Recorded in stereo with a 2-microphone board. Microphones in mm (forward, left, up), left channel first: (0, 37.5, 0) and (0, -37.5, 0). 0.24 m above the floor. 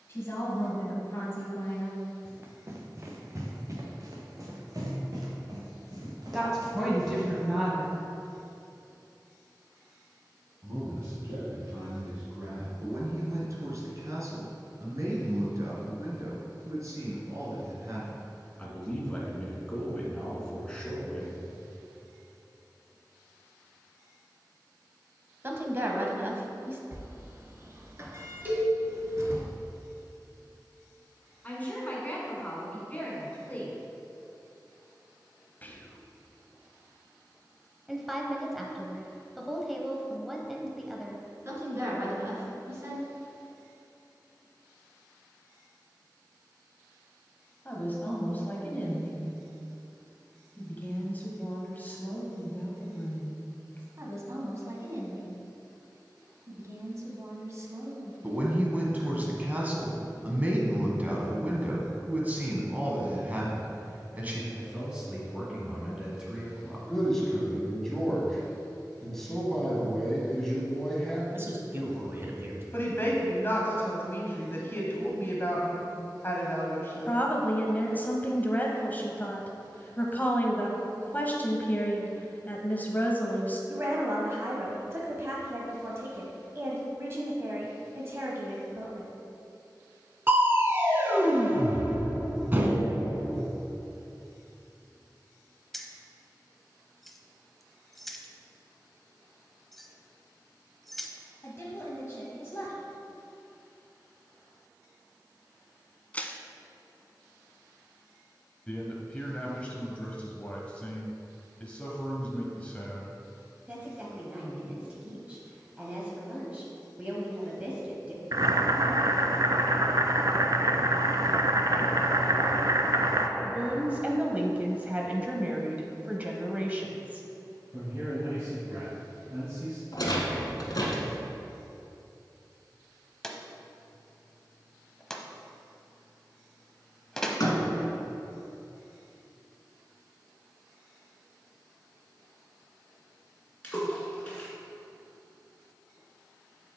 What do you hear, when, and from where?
0.1 s a woman speaking: 35° left (ahead or behind), 1.9 m
2.2 s running footsteps: 30° right (ahead or behind), 1.5 m; by 7.3 s 60° right (ahead or behind), 4 m
6.3 s a woman speaking: 10° right (ahead or behind), 1.4 m
10.6 s a man speaking: 35° right (ahead or behind), 2.0 m
12.8 s a man speaking: 45° right (ahead or behind), 2.5 m
18.6 s a man speaking: 10° left (ahead or behind), 2.5 m
25.4 s a woman speaking: 30° right (ahead or behind), 1.1 m
26.9 s a sliding door: 40° right (ahead or behind), 1.4 m
28.4 s a cowbell: 25° right (ahead or behind), 1.7 m
31.4 s a woman speaking: 20° left (ahead or behind), 1.9 m
35.6 s whispering: 25° left (ahead or behind), 1.0 m
37.9 s a woman speaking: centre (ahead or behind), 1.1 m
41.5 s a woman speaking: 35° right (ahead or behind), 2.5 m
47.6 s a woman speaking: 25° left (ahead or behind), 1.7 m
54.0 s a woman speaking: 45° right (ahead or behind), 1.6 m
58.2 s a man speaking: 20° right (ahead or behind), 1.6 m
64.5 s a man speaking: 10° right (ahead or behind), 2 m
66.9 s a man speaking: 5° left (ahead or behind), 1.9 m
71.3 s a man speaking: 35° right (ahead or behind), 1.3 m
72.7 s a woman speaking: 30° left (ahead or behind), 1.6 m
77.1 s a woman speaking: 25° left (ahead or behind), 1.1 m
83.7 s a woman speaking: 35° right (ahead or behind), 1.2 m
90.3 s crushing: 30° right (ahead or behind), 1.0 m
95.7 s keys jangling: centre (ahead or behind), 0.7 m
101.4 s a woman speaking: 30° left (ahead or behind), 1.2 m
106.1 s crushing: 20° left (ahead or behind), 0.5 m
108.7 s a man speaking: 20° left (ahead or behind), 1.0 m
113.7 s a woman speaking: 20° right (ahead or behind), 1.3 m
118.3 s boiling: 60° right (ahead or behind), 0.5 m
123.4 s a woman speaking: 20° right (ahead or behind), 1.1 m
127.7 s a man speaking: 35° right (ahead or behind), 1.9 m
129.9 s a rattle: 60° left (ahead or behind), 1.4 m
133.2 s a drawer: 10° left (ahead or behind), 0.8 m
137.4 s a door slam: 60° left (ahead or behind), 2.0 m
143.6 s a splash: 20° left (ahead or behind), 2 m